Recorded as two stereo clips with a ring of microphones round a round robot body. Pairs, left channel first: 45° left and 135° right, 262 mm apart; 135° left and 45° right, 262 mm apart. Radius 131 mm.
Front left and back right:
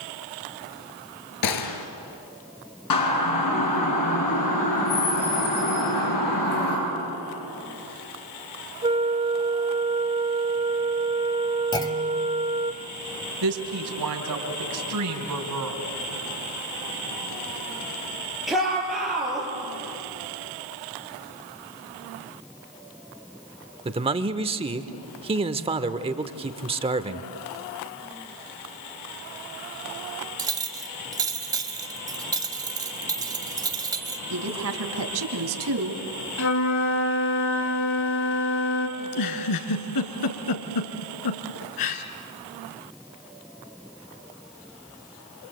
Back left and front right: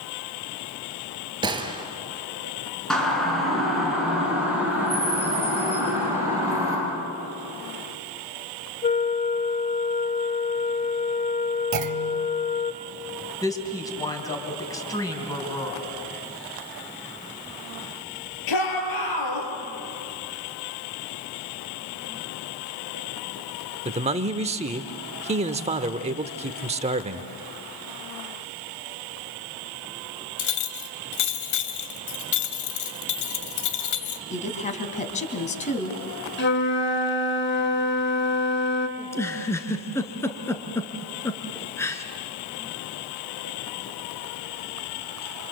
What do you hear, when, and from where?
1.4 s a gunshot: 30° left, 2.5 m
2.9 s a siren: 45° left, 8 m; by 6.8 s 35° left, 11 m
8.8 s a flute: 175° left, 0.9 m
11.7 s a clunk: 30° right, 1.2 m
13.4 s a woman speaking: 150° right, 4 m
18.5 s a shout: 135° left, 7.5 m
23.9 s a man speaking: 85° right, 0.9 m
30.4 s a clink: 150° left, 1.7 m
34.3 s a woman speaking: 160° right, 3 m
36.4 s a flute: 85° left, 2.5 m
39.0 s a giggle: 55° left, 1.8 m